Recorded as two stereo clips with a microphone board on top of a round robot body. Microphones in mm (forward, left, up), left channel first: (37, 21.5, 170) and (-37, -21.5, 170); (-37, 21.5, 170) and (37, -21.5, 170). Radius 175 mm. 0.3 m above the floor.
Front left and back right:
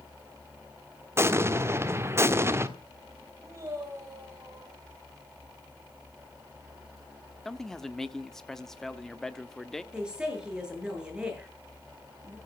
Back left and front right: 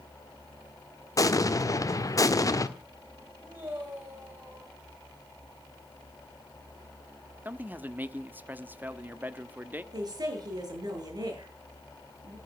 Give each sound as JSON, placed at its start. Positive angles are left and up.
{"t": 1.2, "sound": "an explosion", "azimuth_deg": 165, "distance_m": 1.8}
{"t": 3.4, "sound": "a man speaking", "azimuth_deg": -95, "distance_m": 3.0}
{"t": 7.5, "sound": "a man speaking", "azimuth_deg": -50, "distance_m": 1.5}
{"t": 9.9, "sound": "a woman speaking", "azimuth_deg": -70, "distance_m": 7.0}